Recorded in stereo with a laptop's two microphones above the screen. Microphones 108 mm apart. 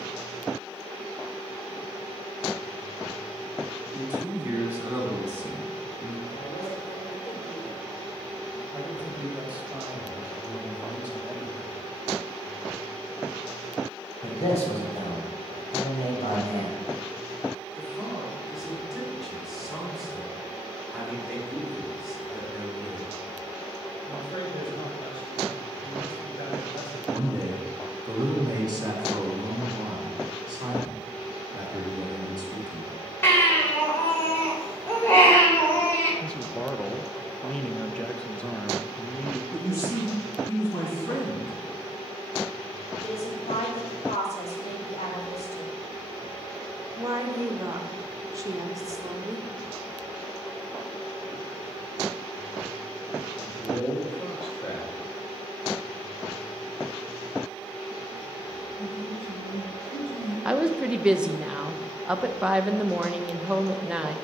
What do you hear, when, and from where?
3.9 s a man speaking: 15° right (ahead or behind), 2.5 m
6.3 s a man speaking: 75° left (ahead or behind), 2 m
8.7 s a man speaking: 15° right (ahead or behind), 2 m
14.2 s a man speaking: 80° left, 2.5 m
17.8 s a man speaking: centre (ahead or behind), 3 m
24.1 s a man speaking: 50° left (ahead or behind), 3 m
27.1 s a man speaking: 35° right (ahead or behind), 1.6 m
33.2 s a baby crying: 20° left (ahead or behind), 2.5 m
36.2 s a man speaking: 10° left (ahead or behind), 0.6 m
39.5 s a man speaking: 30° left (ahead or behind), 1.8 m
43.0 s a woman speaking: 80° left, 1.9 m
47.0 s a woman speaking: 30° right (ahead or behind), 1.1 m
53.4 s a man speaking: 30° left (ahead or behind), 2 m
58.8 s a woman speaking: 30° left (ahead or behind), 3.5 m
60.5 s a woman speaking: 10° right (ahead or behind), 0.6 m